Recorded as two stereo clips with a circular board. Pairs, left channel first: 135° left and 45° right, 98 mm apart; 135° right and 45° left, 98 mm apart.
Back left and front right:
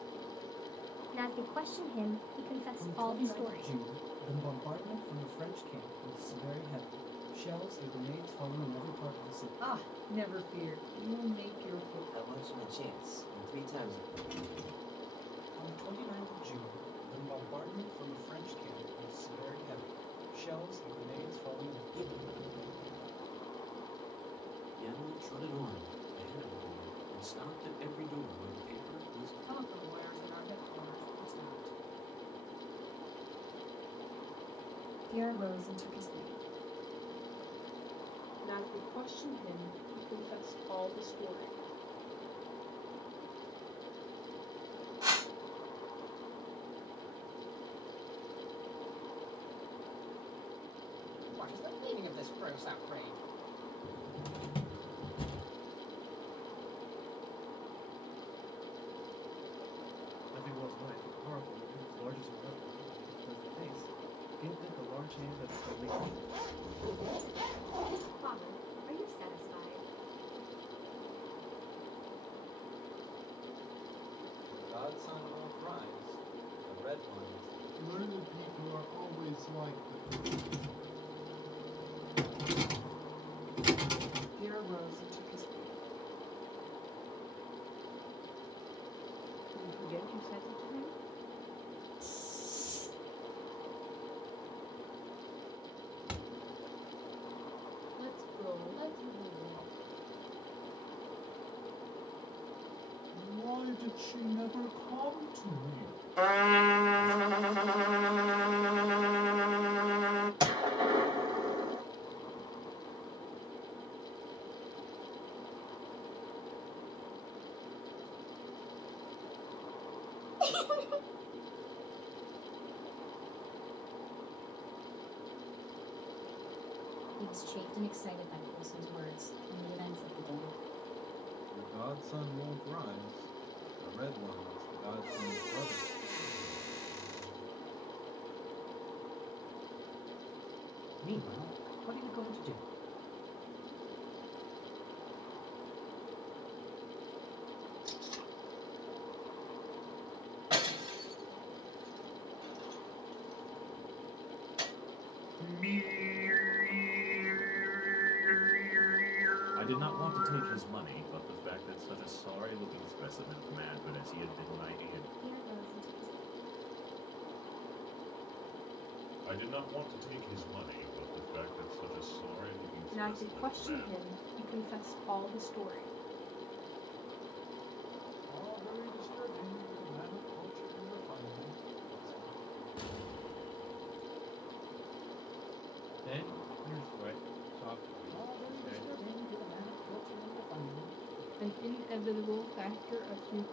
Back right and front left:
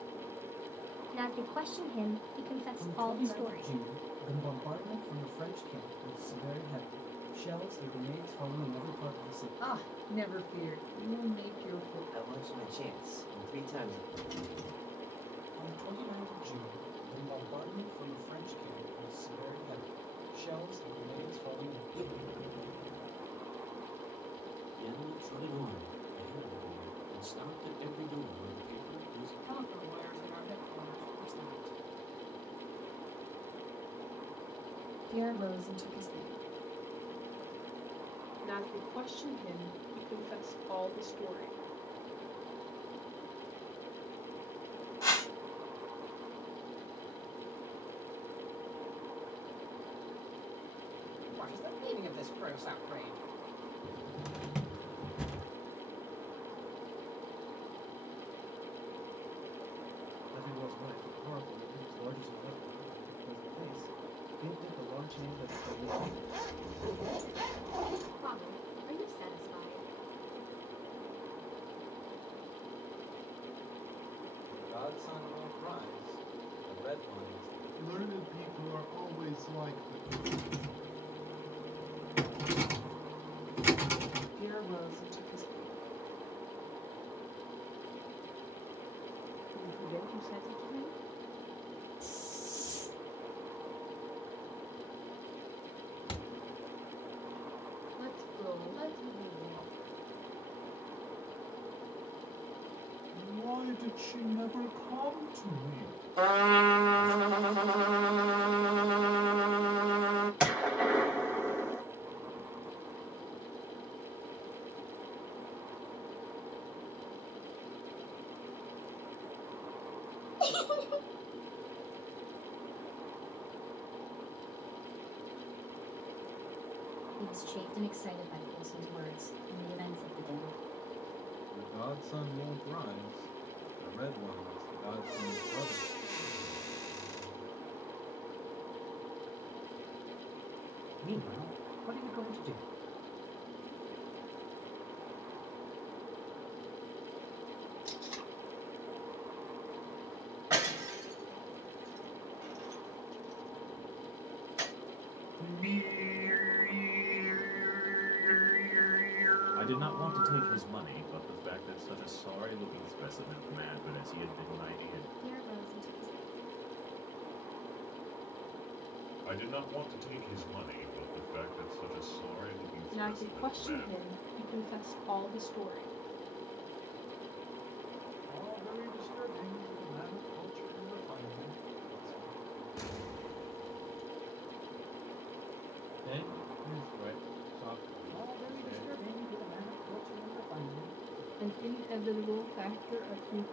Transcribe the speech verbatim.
And as they questioned him, he confessed all his story. June, the bombardment from the French camp was very heavy. Shells and grenades falling in every part of the city. Ah, never fear. You will make your foot. I watched my chance, and three times. On the twenty-ninth of June, the bombardment from the French camp was very heavy. Shells and grenades falling in every part of the city. The enemy trotted on ahead of them and stopped at every door where the paper was. Telephone wires in our headquarters were snapped. Pierre rose and took his leave. And as they questioned him, he confessed all the story. What is the meaning of this gross outrage? Nothing was right. Horrible, as large as a weapon, because the face didn't think the large hand of the Father, are you satisfied? The godson will rise. The red ones. Learned people are always like this. Pierre rose and took his leave. Did you forget what you said to him? Let's go. Let's go. Why did she never come to me? He was chafed and excited by Coulson's words and the events of the day. The godson won't rise. The red one is the godson's brother. Meanwhile, what are you going to do? I did not want to take his money, but the fact that such a sorry-looking specimen of manhood as he had been when I needed. I did not want to take his money, but the fact that such a sorry-looking specimen. Now, as they questioned him, he confessed all his story. All very disturbing. Man of culture and refinement. Then, here's right. Talk. All very disturbing. An inevitable factor of human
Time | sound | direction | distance
1.1 | a woman speaking | 5° right | 0.6 m
2.8 | a man speaking | 30° left | 1.0 m
9.6 | a woman speaking | 95° right | 0.8 m
12.1 | a man speaking | 20° right | 1.5 m
14.1 | a rattle | 30° left | 1.1 m
15.6 | a man speaking | 55° left | 1.3 m
21.9 | cutlery clinking | 5° left | 1.3 m
24.8 | a man speaking | 45° left | 1.1 m
29.4 | a woman speaking | 20° right | 1.4 m
35.1 | a woman speaking | 10° left | 1.3 m
38.4 | a woman speaking | 135° left | 0.8 m
45.0 | a whoosh | 85° right | 1.2 m
51.4 | a man speaking | 5° right | 1.5 m
53.8 | a cupboard door | 125° left | 0.6 m
60.3 | a man speaking | 30° left | 0.8 m
65.1 | a zipper | 10° right | 1.5 m
68.2 | a woman speaking | 15° left | 1.5 m
74.5 | a man speaking | 85° right | 1.2 m
77.8 | a man speaking | 10° right | 1.8 m
80.1 | a rattle | 15° right | 0.7 m
84.4 | a woman speaking | 95° right | 1.2 m
89.5 | a woman speaking | 155° right | 0.6 m
92.0 | a hiss | 5° left | 1.4 m
96.1 | a thud | 120° right | 0.7 m
98.0 | a woman speaking | 20° right | 1.8 m
103.1 | a man speaking | 10° right | 1.8 m
106.2 | a trumpet | 35° left | 1.2 m
110.4 | a gunshot | 30° right | 1.2 m
120.4 | a giggle | 120° right | 0.6 m
127.2 | a woman speaking | 20° right | 1.5 m
131.5 | a man speaking | 90° right | 0.6 m
135.0 | a squeak | 175° right | 0.7 m
141.0 | a man speaking | 100° left | 0.6 m
147.8 | tape being pulled | 25° right | 1.6 m
150.5 | breaking glass | 10° right | 1.5 m
155.4 | singing | 30° left | 0.8 m
159.6 | a man speaking | 5° left | 0.7 m
165.2 | a woman speaking | 45° right | 1.3 m
169.2 | a man speaking | 80° right | 1.3 m
172.9 | a woman speaking | 160° right | 0.6 m
178.3 | a man speaking | 145° left | 1.1 m
182.8 | an explosion | 170° left | 0.5 m
186.1 | a man speaking | 50° left | 0.6 m
188.1 | a man speaking | 95° left | 0.5 m
191.4 | a woman speaking | 50° left | 0.5 m